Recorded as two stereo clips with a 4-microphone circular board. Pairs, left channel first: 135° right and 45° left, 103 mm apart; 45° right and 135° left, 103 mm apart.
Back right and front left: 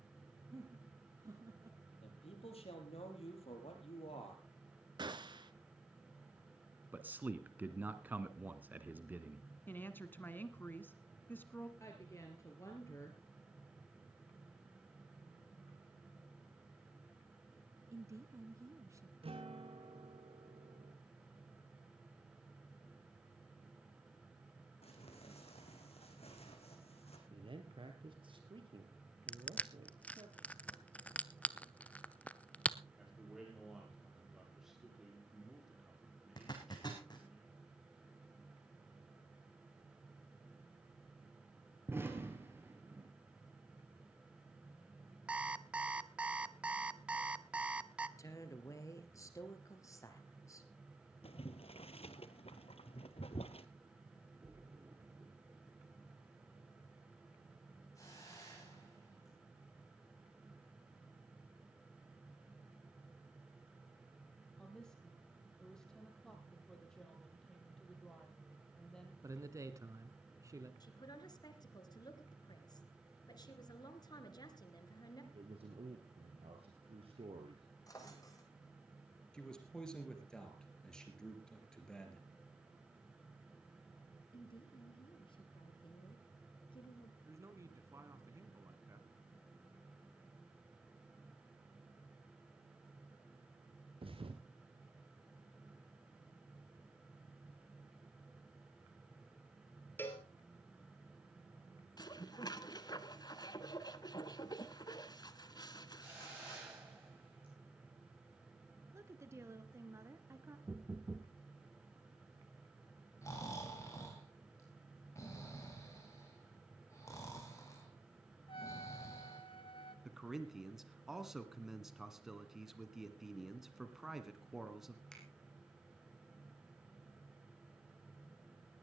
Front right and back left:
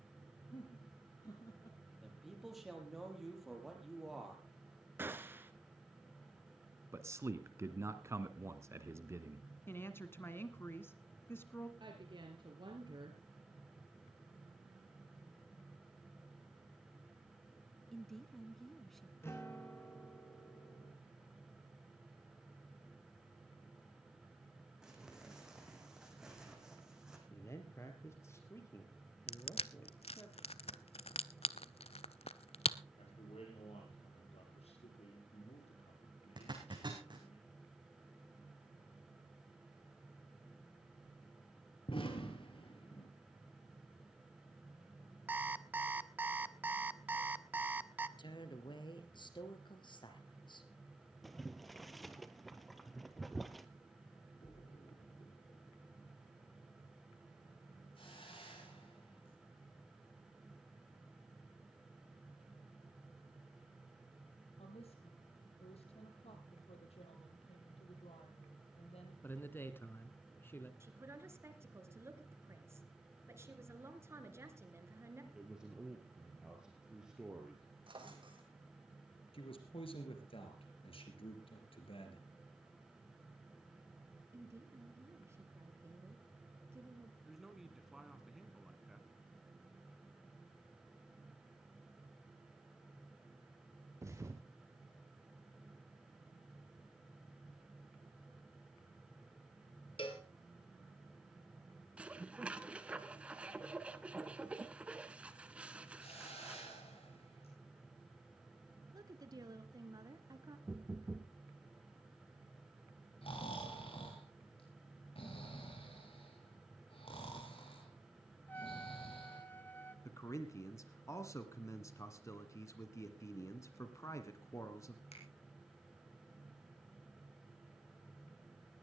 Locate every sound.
0.5 s laughter: 10° right, 2.5 m; by 1.8 s 5° left, 1.4 m
2.0 s a man speaking: 135° right, 5.5 m
5.0 s a gunshot: 70° left, 1.0 m
6.9 s a man speaking: 100° left, 1.5 m
9.7 s a woman speaking: 85° right, 1.5 m
11.8 s a woman speaking: 170° left, 2.5 m
17.9 s a woman speaking: 40° left, 1.3 m
19.2 s a guitar: 20° left, 2.5 m
24.8 s crumpling: 140° right, 3.5 m
27.3 s a man speaking: 15° left, 3 m
29.3 s crushing: 60° right, 0.6 m
33.0 s a man speaking: 40° right, 7 m
36.4 s a zipper: straight behind, 4.5 m
41.9 s an explosion: 20° right, 3 m
45.3 s an alarm clock: 100° left, 0.7 m
48.2 s a woman speaking: 80° right, 2.5 m
51.2 s boiling: 135° right, 1.0 m
54.4 s a splash: 15° right, 2.5 m
58.0 s a hiss: 75° right, 7 m
64.6 s a woman speaking: 50° right, 4.5 m
69.2 s a man speaking: 10° left, 1.7 m
70.8 s a man speaking: 165° right, 2.5 m
75.3 s a man speaking: 55° left, 3 m
77.9 s a drawer: 170° left, 3.5 m
79.3 s a man speaking: 55° right, 3.5 m
84.3 s a woman speaking: 165° right, 3.5 m
87.2 s a man speaking: 50° left, 1.8 m
94.0 s a thud: 75° left, 2.5 m
100.0 s a cowbell: 65° right, 3 m
102.0 s dishes clattering: 150° right, 1.0 m
106.0 s a hiss: 30° right, 9.5 m
108.9 s a woman speaking: 100° left, 1.6 m
110.7 s knocking: 85° left, 1.2 m
113.2 s snoring: 75° right, 6 m
118.5 s a trumpet: 115° right, 1.0 m
120.0 s a man speaking: 35° right, 1.8 m
125.1 s a finger snap: 55° right, 5 m